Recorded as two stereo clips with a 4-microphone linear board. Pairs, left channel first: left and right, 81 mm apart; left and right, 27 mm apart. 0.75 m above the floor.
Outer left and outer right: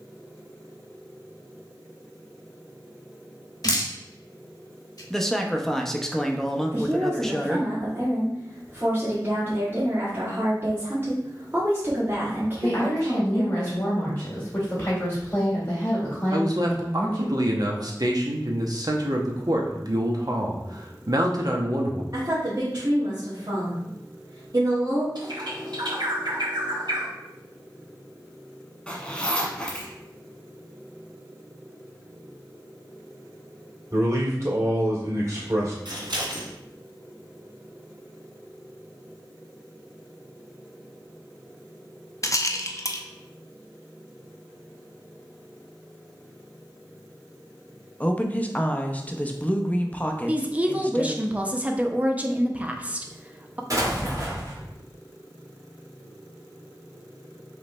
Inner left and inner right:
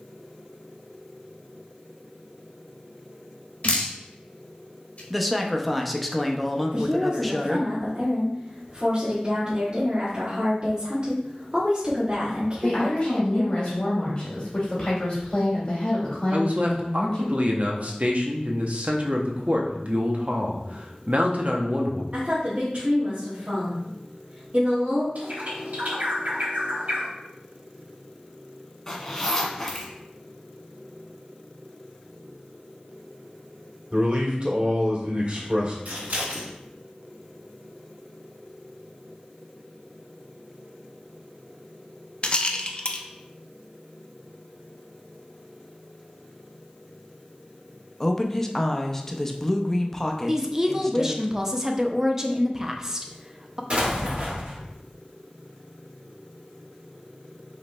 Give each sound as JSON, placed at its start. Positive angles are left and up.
{"t": 3.6, "sound": "dripping", "side_deg": 55, "distance_m": 1.4}
{"t": 5.1, "sound": "a man speaking", "side_deg": 5, "distance_m": 0.6}
{"t": 6.7, "sound": "a woman speaking", "side_deg": -30, "distance_m": 1.4}
{"t": 12.6, "sound": "a woman speaking", "side_deg": 30, "distance_m": 2.5}
{"t": 16.3, "sound": "a man speaking", "side_deg": -55, "distance_m": 0.9}
{"t": 22.1, "sound": "a woman speaking", "side_deg": -55, "distance_m": 1.7}
{"t": 25.1, "sound": "a bird", "side_deg": -65, "distance_m": 1.4}
{"t": 28.9, "sound": "a zipper", "side_deg": 15, "distance_m": 1.4}
{"t": 33.9, "sound": "a man speaking", "side_deg": -40, "distance_m": 1.9}
{"t": 35.9, "sound": "scissors", "side_deg": -80, "distance_m": 2.0}
{"t": 42.2, "sound": "a rattle", "side_deg": 45, "distance_m": 0.5}
{"t": 48.0, "sound": "a woman speaking", "side_deg": 20, "distance_m": 0.6}
{"t": 50.3, "sound": "a woman speaking", "side_deg": -20, "distance_m": 0.6}
{"t": 53.7, "sound": "an explosion", "side_deg": -50, "distance_m": 1.5}